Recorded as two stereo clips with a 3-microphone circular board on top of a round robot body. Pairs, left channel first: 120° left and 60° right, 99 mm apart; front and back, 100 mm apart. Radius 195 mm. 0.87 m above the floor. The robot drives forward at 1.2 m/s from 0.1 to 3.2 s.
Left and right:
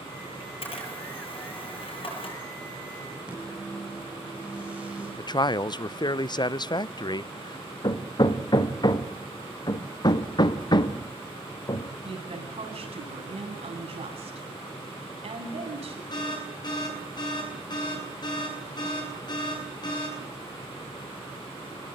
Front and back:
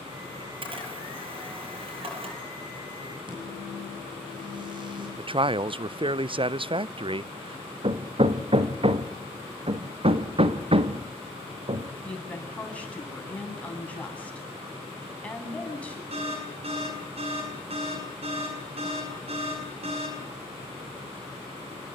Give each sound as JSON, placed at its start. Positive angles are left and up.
{"t": 0.4, "sound": "a camera shutter", "azimuth_deg": 145, "distance_m": 8.5}
{"t": 3.3, "sound": "a microwave", "azimuth_deg": -140, "distance_m": 9.0}
{"t": 5.2, "sound": "a man speaking", "azimuth_deg": 160, "distance_m": 0.7}
{"t": 7.8, "sound": "hammering", "azimuth_deg": 165, "distance_m": 1.7}
{"t": 12.0, "sound": "a woman speaking", "azimuth_deg": -75, "distance_m": 9.5}
{"t": 16.1, "sound": "an alarm", "azimuth_deg": 165, "distance_m": 9.5}